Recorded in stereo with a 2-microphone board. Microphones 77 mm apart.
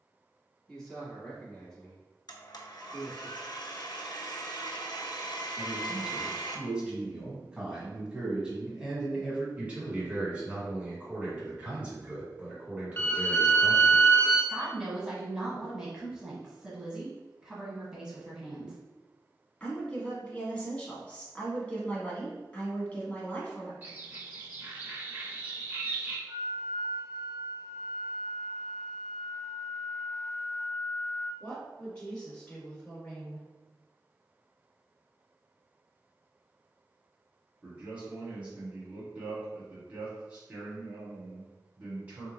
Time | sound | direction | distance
0.7 | a man speaking | 10° left (ahead or behind) | 1.2 m
2.3 | a blender | 65° left (ahead or behind) | 0.5 m
5.6 | a man speaking | 10° right (ahead or behind) | 1.2 m
9.6 | a man speaking | 15° right (ahead or behind) | 2.0 m
13.0 | a violin | 25° left (ahead or behind) | 0.5 m
14.5 | a woman speaking | 10° right (ahead or behind) | 1.5 m
19.6 | a woman speaking | 15° left (ahead or behind) | 1.4 m
23.8 | a bird | 25° right (ahead or behind) | 1.1 m
26.3 | a flute | 35° right (ahead or behind) | 0.9 m
31.4 | a woman speaking | 10° left (ahead or behind) | 1.8 m
37.6 | a man speaking | 20° right (ahead or behind) | 1.0 m